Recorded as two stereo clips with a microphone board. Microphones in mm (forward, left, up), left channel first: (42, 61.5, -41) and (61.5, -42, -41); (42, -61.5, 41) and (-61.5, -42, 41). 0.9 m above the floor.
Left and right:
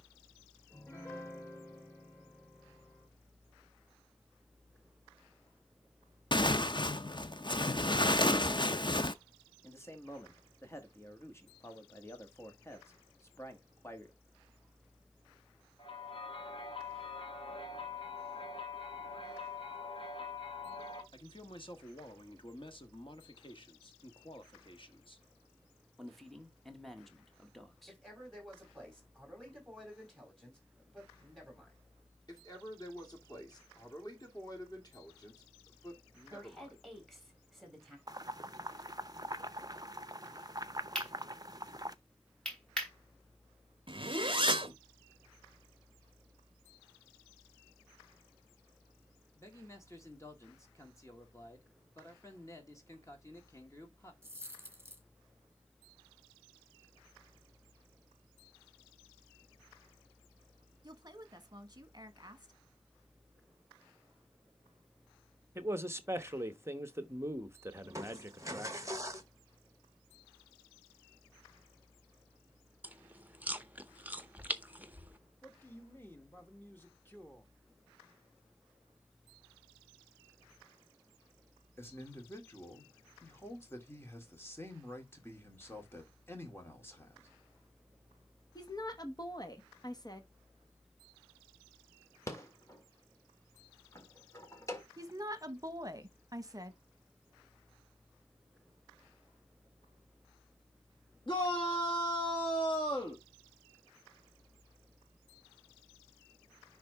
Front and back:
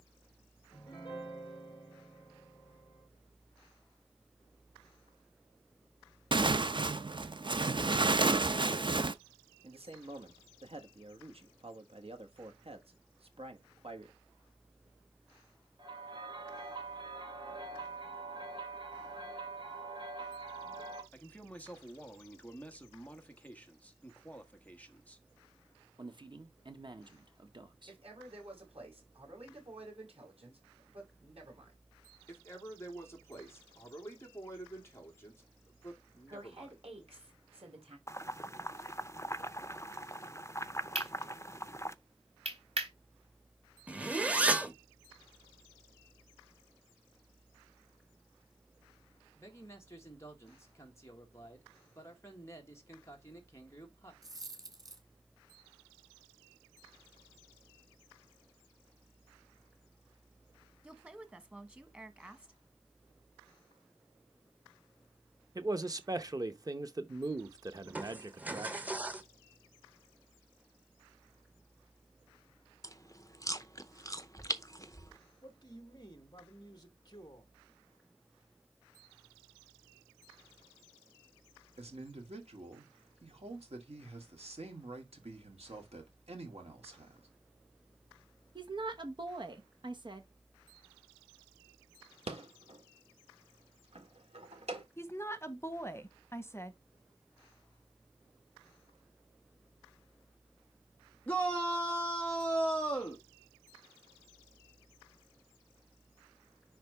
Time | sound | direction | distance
0.7 | a piano | 40° left | 3.5 m
6.3 | tearing paper | 140° left | 0.5 m
9.6 | a man speaking | 165° left | 1.5 m
15.8 | a bell | 130° left | 2 m
21.1 | a man speaking | 65° left | 1.2 m
26.0 | a man speaking | 170° right | 1.4 m
27.9 | a man speaking | 175° right | 5 m
32.3 | a man speaking | 55° left | 3 m
36.3 | a woman speaking | 170° right | 4 m
38.1 | boiling | 65° right | 0.6 m
41.0 | cutlery clinking | 175° right | 3 m
43.9 | a zipper | 115° right | 0.7 m
49.4 | a man speaking | 45° left | 1.5 m
54.2 | a dropped coin | 140° right | 1.4 m
60.8 | a woman speaking | 115° right | 1.2 m
65.5 | a man speaking | 140° right | 0.9 m
67.8 | crushing | 120° right | 0.9 m
72.8 | chewing | 20° right | 0.7 m
75.4 | a man speaking | 35° left | 1.3 m
81.8 | a man speaking | 165° left | 2.5 m
88.5 | a woman speaking | 140° left | 1.0 m
92.3 | a rattle | 160° left | 1.7 m
95.0 | a woman speaking | 60° right | 0.9 m
101.3 | a shout | 65° left | 1.4 m